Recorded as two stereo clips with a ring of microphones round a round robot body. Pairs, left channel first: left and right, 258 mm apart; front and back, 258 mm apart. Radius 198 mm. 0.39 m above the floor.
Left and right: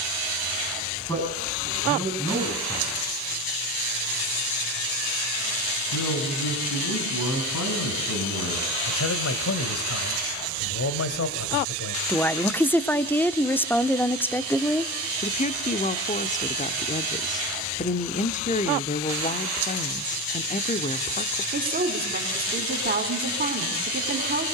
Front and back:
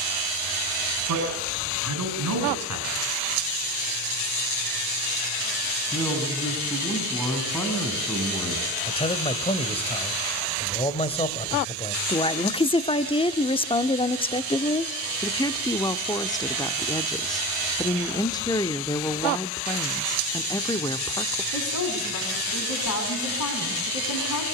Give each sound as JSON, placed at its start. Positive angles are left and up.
{"t": 1.1, "sound": "a man speaking", "azimuth_deg": 170, "distance_m": 5.0}
{"t": 5.8, "sound": "a man speaking", "azimuth_deg": 80, "distance_m": 4.5}
{"t": 8.8, "sound": "a man speaking", "azimuth_deg": 65, "distance_m": 2.0}
{"t": 12.1, "sound": "a woman speaking", "azimuth_deg": 20, "distance_m": 1.0}
{"t": 15.2, "sound": "a woman speaking", "azimuth_deg": 65, "distance_m": 0.9}
{"t": 21.5, "sound": "a woman speaking", "azimuth_deg": -35, "distance_m": 4.5}